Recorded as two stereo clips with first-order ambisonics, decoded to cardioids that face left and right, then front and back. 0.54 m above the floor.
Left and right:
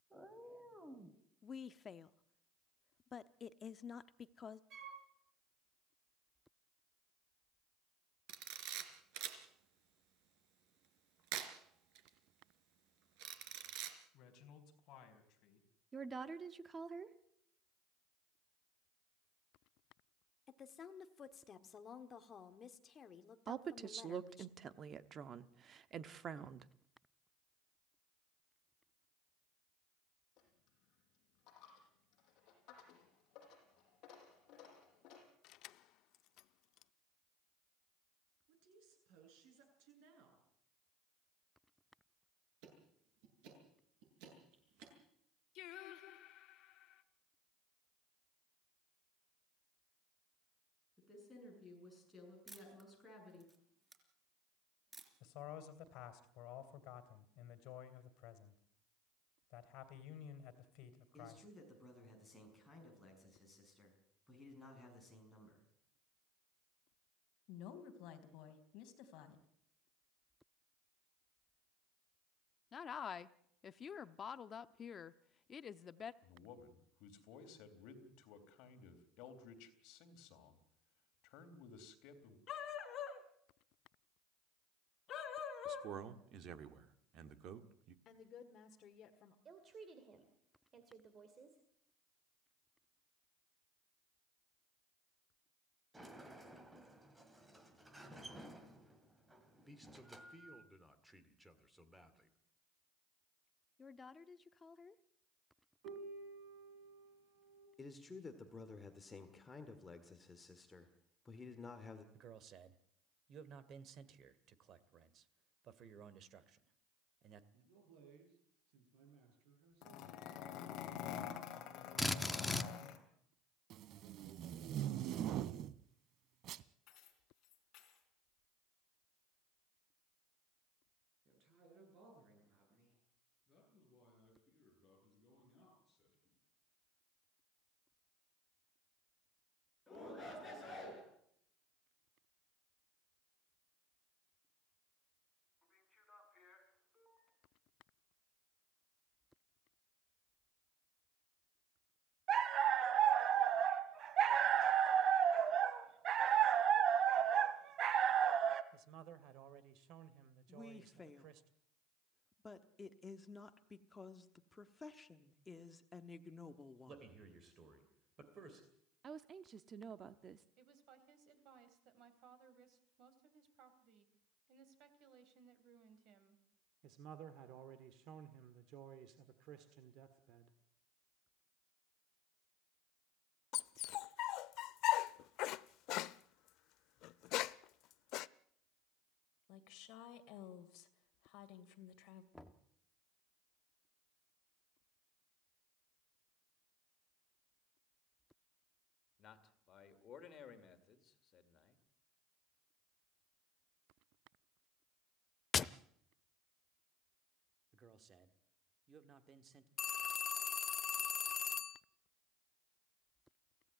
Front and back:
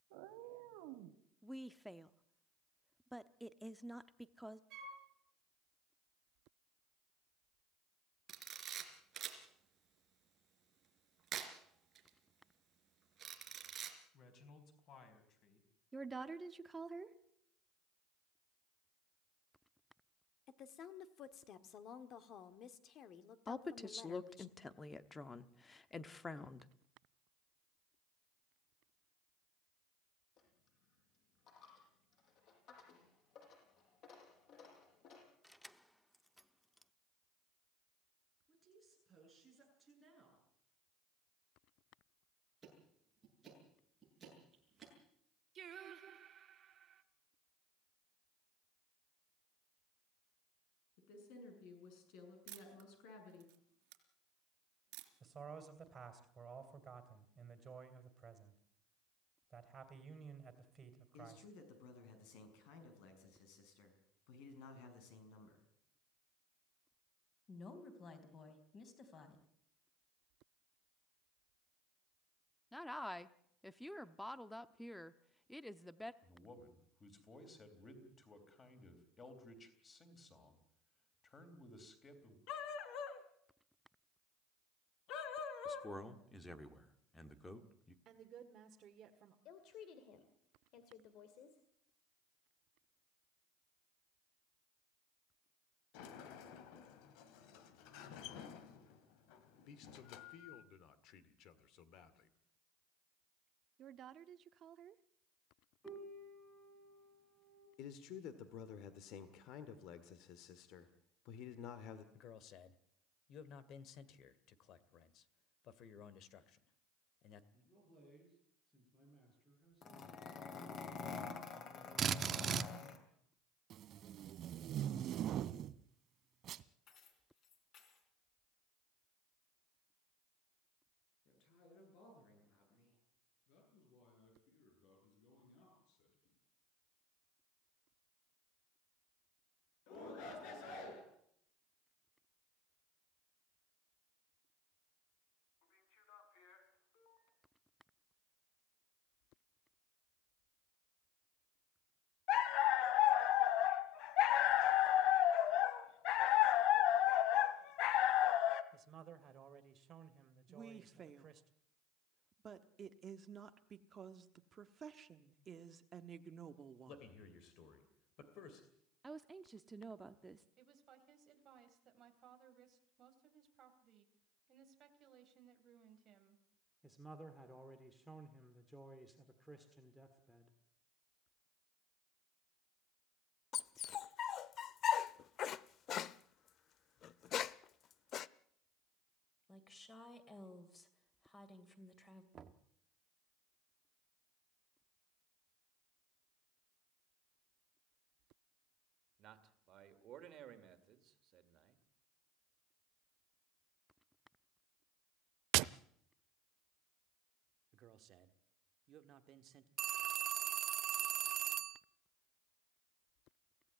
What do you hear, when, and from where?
0.1 s a cat meowing: 175° right, 1.4 m; by 1.2 s 170° right, 2 m
1.4 s a woman speaking: 90° left, 0.7 m
4.7 s a flute: 135° right, 7.5 m
8.3 s a camera shutter: 115° right, 3 m
14.1 s a man speaking: 50° left, 4.5 m
15.9 s a woman speaking: 125° right, 1.0 m
20.5 s a woman speaking: 35° left, 1.4 m
23.5 s a woman speaking: 60° right, 0.8 m
30.4 s a dropped coin: 50° left, 6 m
35.4 s keys jangling: 85° left, 0.6 m
38.5 s a woman speaking: 100° right, 8.5 m
42.6 s ticking: 105° right, 8.5 m
45.5 s singing: 120° left, 1.1 m
51.0 s a woman speaking: 5° left, 7 m
52.5 s a camera shutter: 165° right, 3.5 m
55.2 s a man speaking: 110° left, 2.5 m
61.1 s a man speaking: 5° left, 6.5 m
67.5 s a woman speaking: 60° left, 3.5 m
72.7 s a woman speaking: 80° left, 0.6 m
76.2 s a man speaking: 70° left, 3.5 m
82.5 s a dog barking: 35° left, 2.0 m
85.7 s a man speaking: 75° right, 1.6 m
88.0 s a woman speaking: 135° left, 1.7 m
89.5 s a woman speaking: 30° right, 2 m
95.9 s a sliding door: 5° right, 2 m
99.7 s a man speaking: 5° right, 2 m
103.8 s a woman speaking: 155° left, 0.8 m
105.8 s a piano: 95° right, 5 m
107.8 s a man speaking: 20° left, 1.6 m
112.1 s a man speaking: 40° right, 1.6 m
117.5 s a man speaking: 75° right, 9 m
119.8 s a zipper: 50° left, 3 m
122.0 s a drill: 170° left, 0.9 m
123.7 s tape being pulled: 130° right, 0.7 m
126.9 s keys jangling: 50° left, 4 m
131.2 s a man speaking: 35° right, 9 m
133.5 s a man speaking: 5° left, 9.5 m
139.9 s a shout: 5° left, 8 m
145.6 s a man speaking: 5° left, 6 m
152.3 s a dog barking: 35° right, 1.2 m
158.7 s a man speaking: 120° right, 1.8 m
160.5 s a woman speaking: 150° left, 1.0 m
166.9 s a man speaking: 30° right, 3 m
169.0 s a woman speaking: 115° right, 0.7 m
170.6 s a woman speaking: 125° right, 3 m
176.8 s a man speaking: 90° right, 1.7 m
183.5 s a dog barking: 55° left, 0.5 m
189.5 s a woman speaking: 75° left, 2.5 m
192.3 s knocking: 175° left, 0.9 m
199.2 s a man speaking: 135° left, 2 m
205.5 s tapping: 155° left, 0.5 m
207.7 s a man speaking: 145° right, 1.5 m
209.8 s a phone ringing: 145° left, 0.8 m